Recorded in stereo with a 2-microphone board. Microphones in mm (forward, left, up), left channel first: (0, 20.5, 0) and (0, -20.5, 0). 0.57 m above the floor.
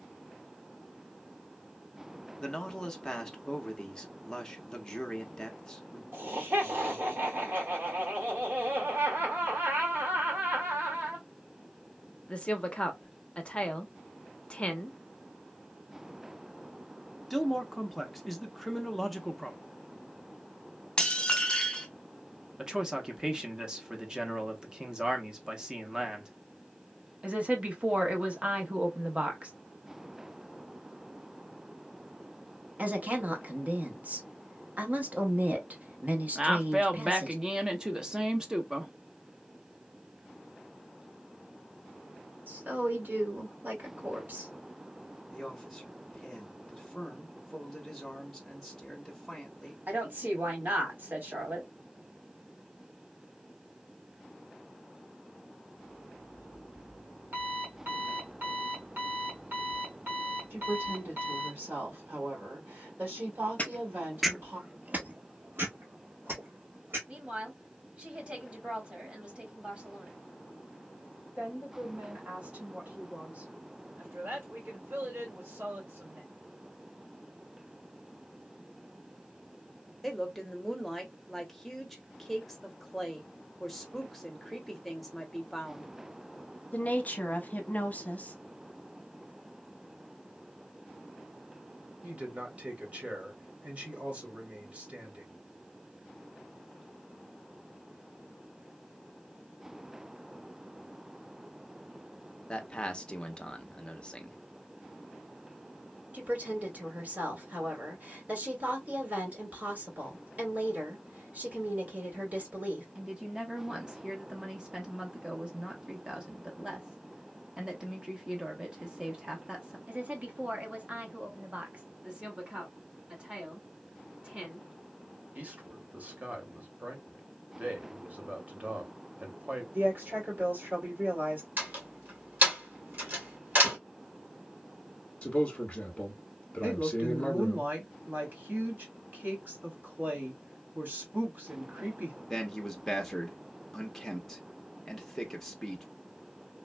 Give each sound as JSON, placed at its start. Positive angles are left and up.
{"t": 2.4, "sound": "a man speaking", "side_deg": 15, "distance_m": 0.7}
{"t": 6.1, "sound": "laughter", "side_deg": -65, "distance_m": 1.5}
{"t": 12.3, "sound": "a woman speaking", "side_deg": 25, "distance_m": 0.7}
{"t": 17.3, "sound": "a man speaking", "side_deg": 0, "distance_m": 0.6}
{"t": 21.0, "sound": "dishes clattering", "side_deg": 20, "distance_m": 0.5}
{"t": 22.6, "sound": "a man speaking", "side_deg": -20, "distance_m": 0.7}
{"t": 27.2, "sound": "a woman speaking", "side_deg": -35, "distance_m": 0.7}
{"t": 32.8, "sound": "a woman speaking", "side_deg": -45, "distance_m": 0.9}
{"t": 36.4, "sound": "a woman speaking", "side_deg": -20, "distance_m": 0.6}
{"t": 42.5, "sound": "a woman speaking", "side_deg": -50, "distance_m": 1.8}
{"t": 45.3, "sound": "a man speaking", "side_deg": 5, "distance_m": 1.0}
{"t": 49.9, "sound": "a woman speaking", "side_deg": -55, "distance_m": 1.7}
{"t": 55.8, "sound": "an alarm clock", "side_deg": -60, "distance_m": 1.9}
{"t": 60.5, "sound": "a woman speaking", "side_deg": -65, "distance_m": 1.9}
{"t": 63.6, "sound": "footsteps", "side_deg": 40, "distance_m": 0.7}
{"t": 67.1, "sound": "a woman speaking", "side_deg": -30, "distance_m": 1.5}
{"t": 71.4, "sound": "a woman speaking", "side_deg": -40, "distance_m": 2.0}
{"t": 74.0, "sound": "a man speaking", "side_deg": -65, "distance_m": 1.8}
{"t": 80.0, "sound": "a woman speaking", "side_deg": 0, "distance_m": 0.9}
{"t": 86.7, "sound": "a woman speaking", "side_deg": 40, "distance_m": 0.7}
{"t": 92.0, "sound": "a man speaking", "side_deg": -40, "distance_m": 1.5}
{"t": 102.5, "sound": "a man speaking", "side_deg": 25, "distance_m": 0.6}
{"t": 106.1, "sound": "a woman speaking", "side_deg": -45, "distance_m": 2.5}
{"t": 113.0, "sound": "a woman speaking", "side_deg": -25, "distance_m": 0.9}
{"t": 119.9, "sound": "a woman speaking", "side_deg": -40, "distance_m": 0.9}
{"t": 122.0, "sound": "a woman speaking", "side_deg": -30, "distance_m": 1.5}
{"t": 125.3, "sound": "a man speaking", "side_deg": -40, "distance_m": 1.0}
{"t": 129.7, "sound": "a woman speaking", "side_deg": -55, "distance_m": 2.0}
{"t": 131.6, "sound": "a door slam", "side_deg": -55, "distance_m": 1.7}
{"t": 135.2, "sound": "a man speaking", "side_deg": 25, "distance_m": 1.3}
{"t": 136.6, "sound": "a woman speaking", "side_deg": -50, "distance_m": 1.6}
{"t": 142.3, "sound": "a man speaking", "side_deg": 5, "distance_m": 0.7}